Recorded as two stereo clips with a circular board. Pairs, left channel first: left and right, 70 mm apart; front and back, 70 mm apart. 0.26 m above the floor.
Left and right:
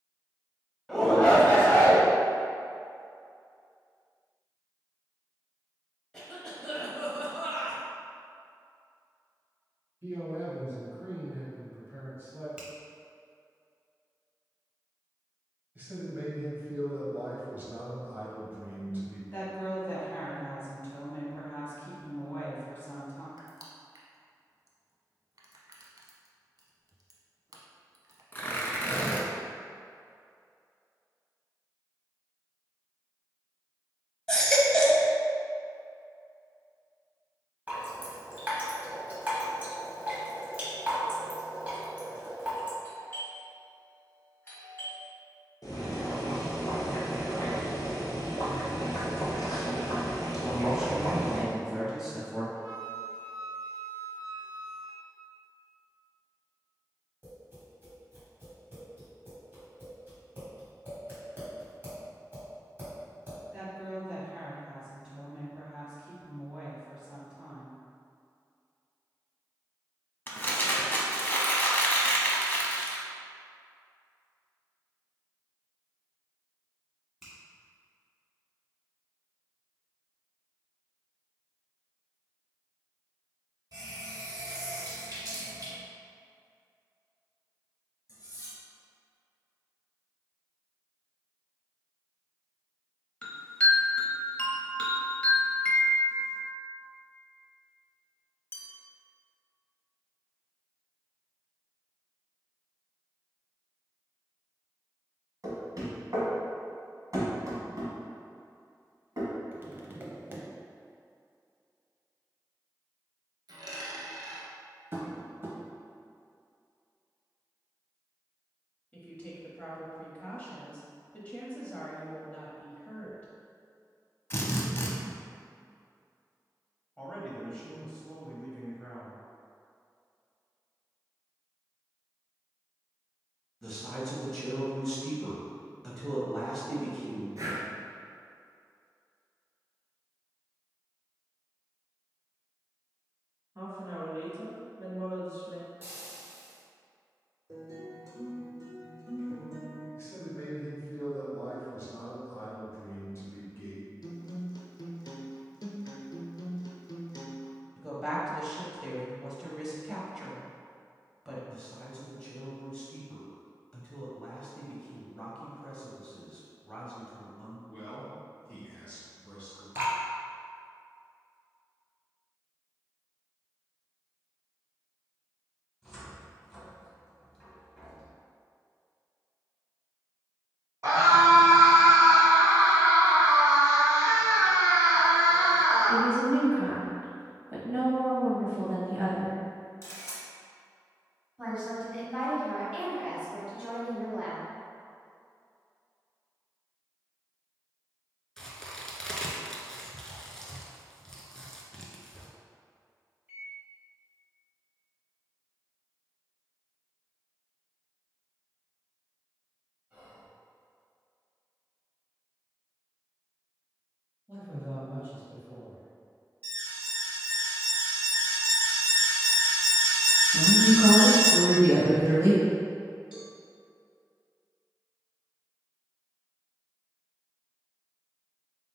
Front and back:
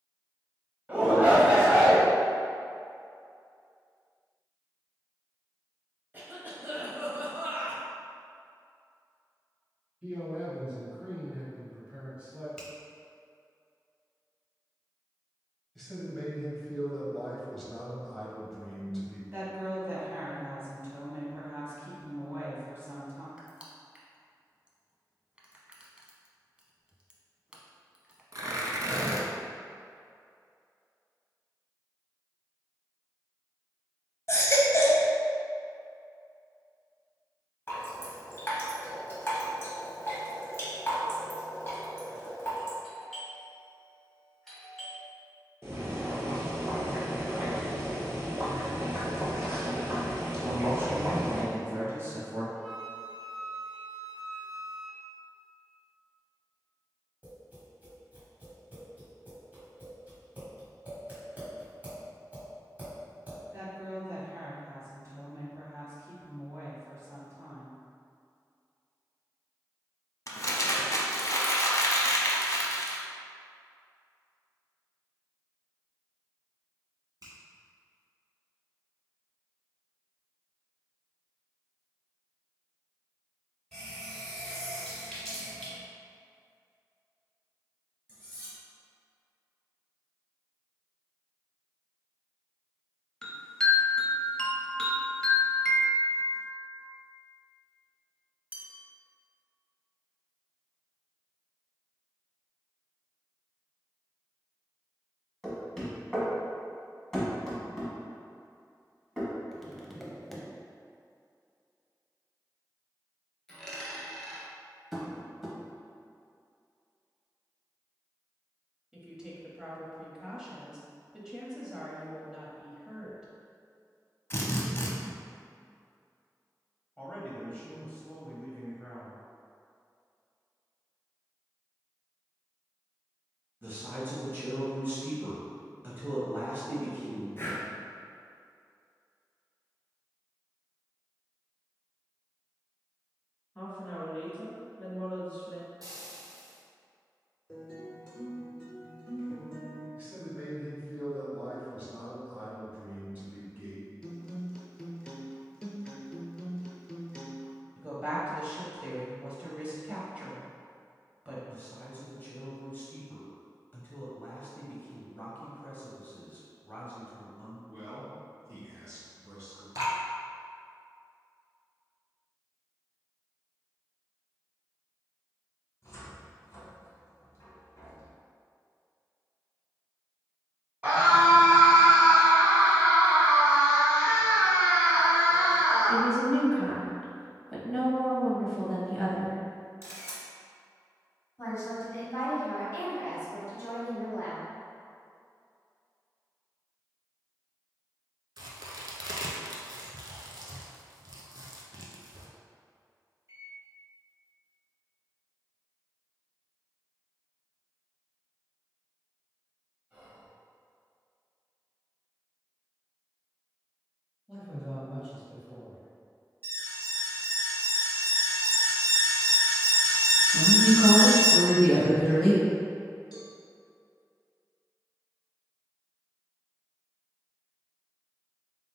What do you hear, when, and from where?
0.9 s a shout: 170° left, 1.1 m; by 2.0 s 110° left, 1.3 m
6.1 s a cough: 160° left, 1.0 m
10.0 s a man speaking: 120° right, 1.7 m
12.6 s a finger snap: 55° right, 0.7 m
15.8 s a man speaking: 80° right, 1.0 m
19.3 s a woman speaking: 135° left, 1.3 m
23.4 s crushing: 105° right, 0.6 m
28.3 s tearing paper: 150° left, 0.6 m
34.3 s a baby crying: 15° left, 0.5 m
37.7 s dripping: 35° right, 1.2 m
42.8 s a doorbell: 85° left, 1.8 m
45.6 s boiling: 125° left, 1.2 m
50.4 s a man speaking: 170° right, 1.3 m
52.5 s a flute: 90° right, 0.7 m
57.2 s tapping: 125° right, 1.7 m
63.5 s a woman speaking: 160° right, 1.8 m
70.3 s crumpling: 30° left, 0.6 m
77.2 s a finger snap: straight behind, 1.7 m
83.7 s a running tap: 80° right, 1.9 m
88.1 s cutlery clinking: 125° left, 1.9 m
93.2 s a chime: 60° left, 0.7 m
98.5 s a bell: 120° left, 0.6 m
105.4 s knocking: 85° right, 1.4 m
109.5 s tapping: 85° right, 0.6 m
113.5 s a dropped coin: 80° right, 1.0 m
114.9 s tapping: 95° right, 0.9 m
118.9 s a woman speaking: 115° left, 0.9 m
124.3 s a drill: 45° left, 0.5 m
127.0 s a man speaking: 30° left, 1.1 m
133.6 s a man speaking: 170° left, 1.5 m
137.4 s breathing: 55° right, 0.6 m
143.6 s a woman speaking: 60° right, 1.8 m
145.8 s frying: 150° right, 1.3 m
147.5 s a guitar: 75° right, 1.6 m
150.0 s a man speaking: 125° left, 1.6 m
154.0 s a guitar: 80° left, 0.8 m
157.8 s a woman speaking: 160° right, 0.9 m
161.5 s a man speaking: 30° left, 1.0 m
167.7 s a man speaking: 150° left, 1.5 m
169.8 s dripping: 150° right, 1.1 m
175.8 s a cupboard door: 5° left, 1.2 m
180.8 s a scream: 120° right, 1.8 m
185.9 s a woman speaking: 85° right, 1.4 m
189.8 s a camera shutter: 135° left, 1.5 m
191.4 s a woman speaking: 25° right, 1.7 m
198.4 s a crack: 170° left, 0.6 m
203.3 s a microwave: 155° right, 1.8 m
209.9 s whispering: 135° right, 1.5 m
214.3 s a man speaking: 110° right, 1.7 m
216.4 s an alarm: 35° left, 1.0 m
220.3 s a woman speaking: 85° right, 1.7 m
223.1 s a cowbell: 10° right, 1.3 m